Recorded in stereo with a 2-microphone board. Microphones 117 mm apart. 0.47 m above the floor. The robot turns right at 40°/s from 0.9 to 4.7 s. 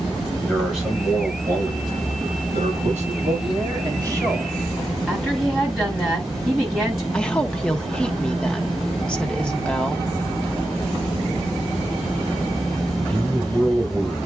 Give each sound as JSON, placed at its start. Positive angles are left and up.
{"t": 0.4, "sound": "a man speaking", "azimuth_deg": -170, "distance_m": 5.0}
{"t": 3.2, "sound": "a man speaking", "azimuth_deg": -70, "distance_m": 3.0}
{"t": 5.1, "sound": "a woman speaking", "side_deg": 0, "distance_m": 7.5}
{"t": 7.1, "sound": "a woman speaking", "side_deg": 10, "distance_m": 1.3}
{"t": 13.0, "sound": "a man speaking", "side_deg": 15, "distance_m": 2.5}